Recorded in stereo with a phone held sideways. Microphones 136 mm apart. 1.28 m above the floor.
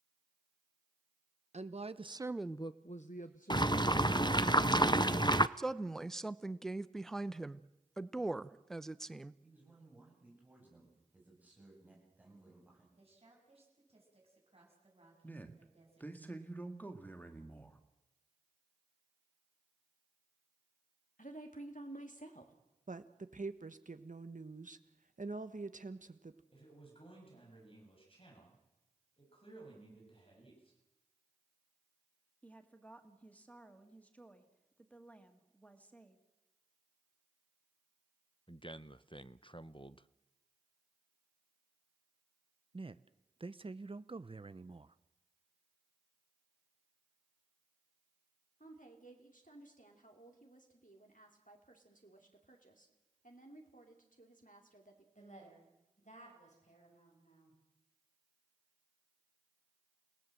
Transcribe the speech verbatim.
And by the sermon book was the observation. Suddenly something gave behind him, a door, as it seemed. He was running wildly towards them, his absurd net dangling behind. They shout their statistics across the Rockies. Ned, they say you don't go there anymore. How did I bring it on myself? But the papers give no news, and all the attempts of the... If it was going to enter the English Channel, it clearly needed to head east. He had forgotten his sorrow and his joy that the lamb was saved. Again the thing trembled. Ned, they say you don't go there anymore. Pompey gave each to understand how old he was to be when asked by persons who wished to purchase, and then reported to his master that the, the letter, that was paramount now.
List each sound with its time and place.
1.5 s a woman speaking: 60° right (ahead or behind), 1.3 m; by 4.5 s 85° left, 2.5 m
3.5 s boiling: 35° left (ahead or behind), 0.6 m
5.6 s a woman speaking: 5° left (ahead or behind), 0.7 m
9.4 s a man speaking: 10° right (ahead or behind), 9 m
13.0 s a woman speaking: 45° right (ahead or behind), 7.5 m
15.2 s a man speaking: 10° left (ahead or behind), 2 m
21.2 s a woman speaking: 75° left (ahead or behind), 3 m
22.9 s a woman speaking: 70° right (ahead or behind), 1.3 m
26.5 s a man speaking: 45° left (ahead or behind), 7.5 m
32.4 s a woman speaking: 10° left (ahead or behind), 2.5 m
38.5 s a man speaking: 40° left (ahead or behind), 0.7 m
42.7 s a man speaking: 40° right (ahead or behind), 0.8 m
48.6 s a woman speaking: 80° left, 2.5 m
55.1 s a woman speaking: 65° left (ahead or behind), 8.5 m